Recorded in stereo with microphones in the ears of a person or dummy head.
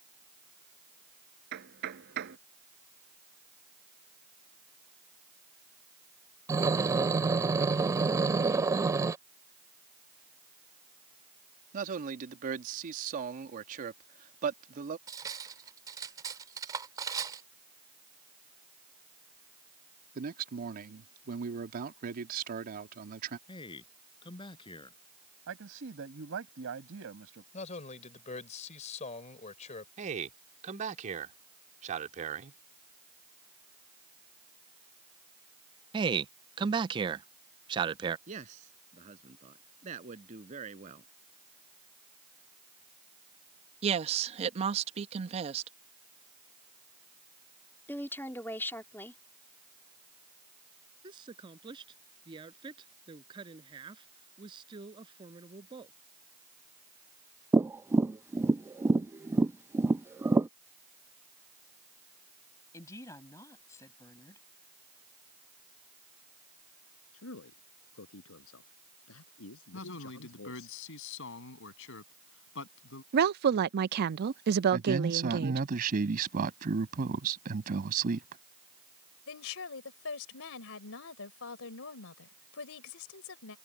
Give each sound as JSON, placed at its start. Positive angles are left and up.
{"t": 1.5, "sound": "knocking", "side_deg": -60}
{"t": 6.5, "sound": "breathing", "side_deg": -15}
{"t": 11.7, "sound": "a man speaking", "side_deg": -45}
{"t": 15.1, "sound": "cutlery clinking", "side_deg": -20}
{"t": 20.1, "sound": "a man speaking", "side_deg": -50}
{"t": 23.5, "sound": "a man speaking", "side_deg": 25}
{"t": 25.5, "sound": "a man speaking", "side_deg": -75}
{"t": 27.5, "sound": "a man speaking", "side_deg": 40}
{"t": 30.0, "sound": "a man speaking", "side_deg": -40}
{"t": 35.9, "sound": "a man speaking", "side_deg": -25}
{"t": 38.3, "sound": "a man speaking", "side_deg": -40}
{"t": 43.8, "sound": "a woman speaking", "side_deg": -35}
{"t": 47.9, "sound": "a woman speaking", "side_deg": 10}
{"t": 51.0, "sound": "a woman speaking", "side_deg": -25}
{"t": 57.5, "sound": "tapping", "side_deg": -10}
{"t": 62.7, "sound": "a woman speaking", "side_deg": 15}
{"t": 67.1, "sound": "a man speaking", "side_deg": 85}
{"t": 69.7, "sound": "a man speaking", "side_deg": 75}
{"t": 73.1, "sound": "a woman speaking", "side_deg": -55}
{"t": 74.7, "sound": "a man speaking", "side_deg": -50}
{"t": 79.3, "sound": "a woman speaking", "side_deg": 75}